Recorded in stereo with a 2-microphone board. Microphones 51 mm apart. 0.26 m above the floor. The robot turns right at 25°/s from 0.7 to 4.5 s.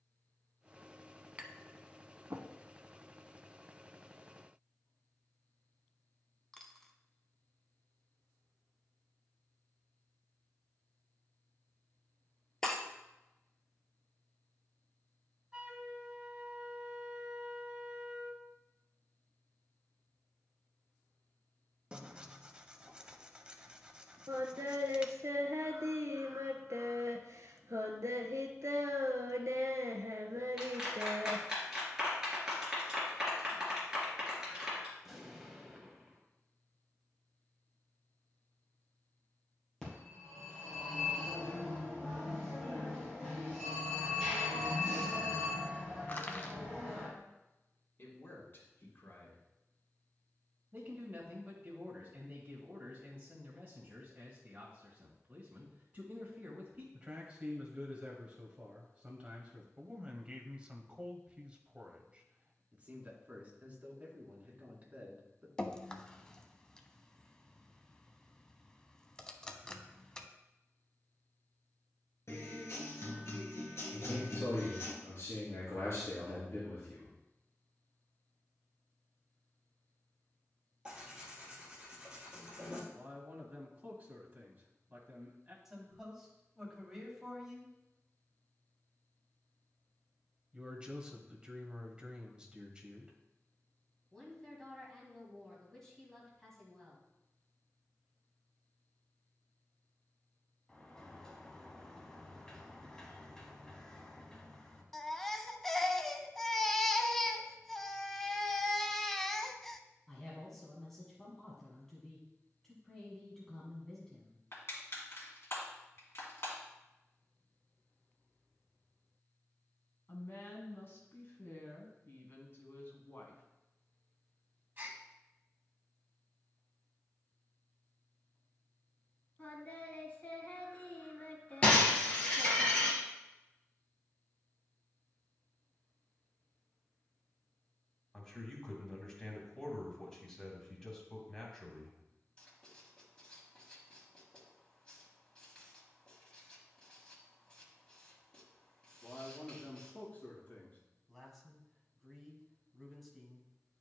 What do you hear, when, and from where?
1.4 s tapping: 30° right (ahead or behind), 0.7 m; by 2.5 s 55° right (ahead or behind), 0.7 m
6.5 s a dropped coin: 10° left (ahead or behind), 0.7 m
12.6 s breaking glass: 15° left (ahead or behind), 1.2 m
15.5 s a flute: 20° right (ahead or behind), 1.1 m
21.9 s tearing paper: 20° right (ahead or behind), 0.5 m
24.3 s singing: 75° right (ahead or behind), 0.9 m
30.6 s a clap: 10° right (ahead or behind), 3 m
35.0 s an explosion: centre (ahead or behind), 1.3 m
39.8 s a phone ringing: 15° left (ahead or behind), 3.5 m
46.1 s crushing: 40° left (ahead or behind), 0.8 m
48.0 s a man speaking: 50° left (ahead or behind), 2 m
50.7 s a man speaking: 30° right (ahead or behind), 1.6 m
56.9 s a man speaking: 20° right (ahead or behind), 1.1 m
59.8 s a man speaking: 20° right (ahead or behind), 0.9 m
62.7 s a man speaking: 25° right (ahead or behind), 2 m
65.6 s dripping: 15° left (ahead or behind), 0.6 m
72.3 s a guitar: 60° left (ahead or behind), 2 m
73.9 s a man speaking: 55° left (ahead or behind), 2.5 m
80.8 s tearing paper: 15° right (ahead or behind), 2.5 m
82.9 s a man speaking: 40° right (ahead or behind), 1.5 m
85.7 s a man speaking: 5° right (ahead or behind), 1.7 m
90.5 s a man speaking: 15° right (ahead or behind), 1.2 m
94.1 s a woman speaking: 10° left (ahead or behind), 1.6 m
100.7 s a sliding door: 15° left (ahead or behind), 1.1 m
104.9 s a baby crying: 5° left (ahead or behind), 0.5 m
110.1 s a man speaking: 10° left (ahead or behind), 1.6 m
114.5 s crushing: 55° left (ahead or behind), 2.5 m
120.1 s a woman speaking: 50° left (ahead or behind), 2.0 m
124.8 s a gasp: 40° right (ahead or behind), 1.3 m
129.4 s singing: 35° left (ahead or behind), 1.3 m
131.6 s breaking glass: 25° left (ahead or behind), 2 m
138.1 s a man speaking: 10° left (ahead or behind), 1.9 m
142.4 s writing: 20° left (ahead or behind), 1.6 m
149.0 s a man speaking: 35° left (ahead or behind), 3 m
151.1 s a man speaking: centre (ahead or behind), 1.6 m